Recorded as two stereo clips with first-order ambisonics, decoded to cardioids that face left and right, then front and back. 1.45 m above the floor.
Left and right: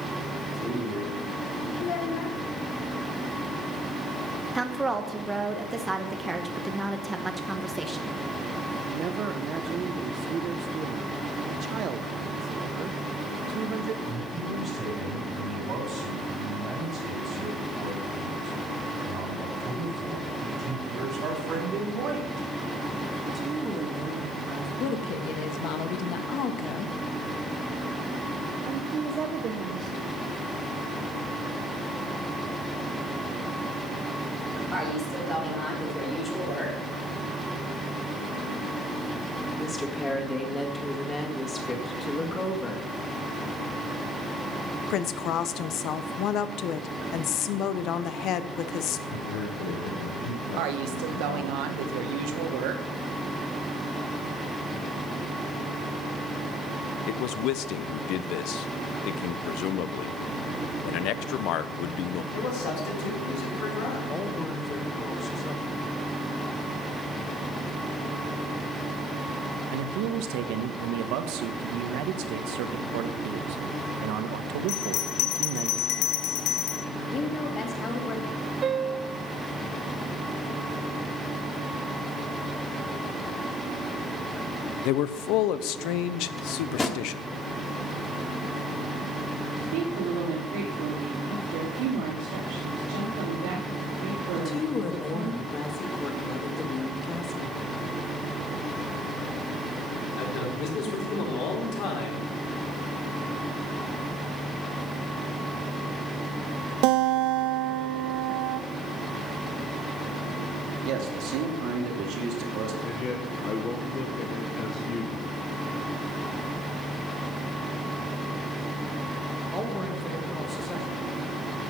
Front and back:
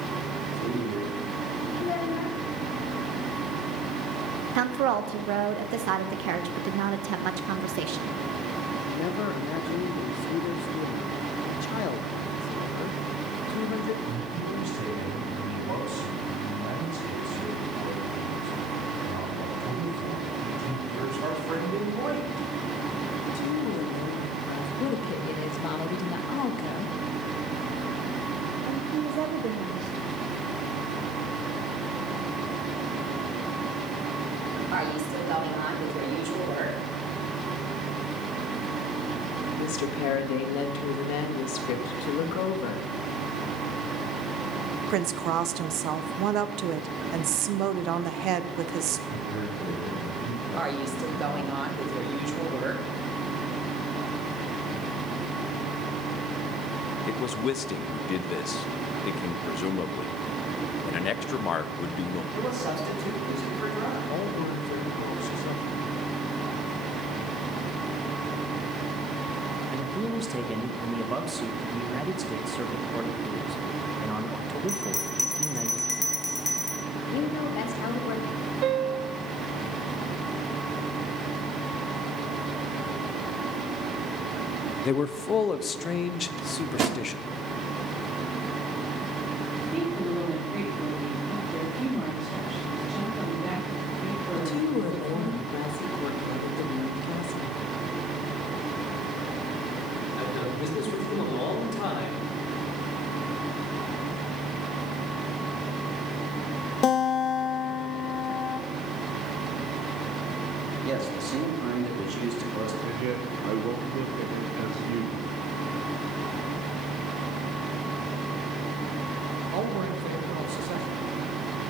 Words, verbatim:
Count Ferralti rode at the side of the carriage, but did not attempt much conversation. Never imagined a sweeter feeling. A child, two hundred demonstrated remote United States here's our friend in white. What a pity it is, Mama. We did not all go. And who has ever been nice? Are you still going on with your usual work? Mister Paraday lent her the manuscript to look over. Prince crossed himself, went up to it, and smote it on the head with his... Are you still going on with your usual work? It was Wisting who did this, thinking presumably that an extra mark would do no good. We'll substitute music for drama. An appeal was taken in the above suit to the United States Circuit Court of Appeals, and on October fourth, eighteen ninety. You know best how to work. They were full of strange superstition. Yes, the same kind that was used to cause the hit. I won't look at it as you. All were in favor of secession.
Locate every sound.
0.4 s a man speaking: 175° left, 4.5 m
1.8 s a child speaking: 50° left, 2 m
4.5 s a woman speaking: 170° right, 1.0 m
8.9 s a man speaking: 35° right, 0.6 m
14.1 s a man speaking: 170° right, 8 m
20.9 s a man speaking: 145° right, 3 m
23.2 s a woman speaking: 10° right, 1.6 m
24.8 s a woman speaking: 50° left, 1.3 m
28.6 s a woman speaking: 145° right, 1.1 m
34.7 s a woman speaking: 175° left, 3.5 m
39.6 s a woman speaking: 15° left, 1.8 m
44.9 s a woman speaking: 140° left, 0.7 m
49.1 s a man speaking: 115° left, 3.5 m
50.6 s a woman speaking: 110° right, 1.5 m
57.1 s a man speaking: 55° left, 0.5 m
62.3 s a man speaking: 120° left, 3 m
64.1 s a man speaking: 20° left, 1.4 m
69.7 s a man speaking: 105° right, 1.0 m
74.7 s a bell: 85° left, 0.7 m
77.1 s a woman speaking: 30° left, 2 m
78.6 s a piano: 155° right, 0.6 m
84.8 s a man speaking: 65° left, 0.7 m
86.3 s a drawer: 160° left, 1.1 m
89.5 s a woman speaking: 110° right, 3.5 m
94.3 s a woman speaking: 30° left, 1.6 m
100.2 s a man speaking: 55° left, 4 m
106.8 s a guitar: 65° right, 0.6 m
110.8 s a man speaking: 130° right, 2.5 m
112.8 s a man speaking: 150° left, 1.1 m
119.5 s a man speaking: 175° left, 2 m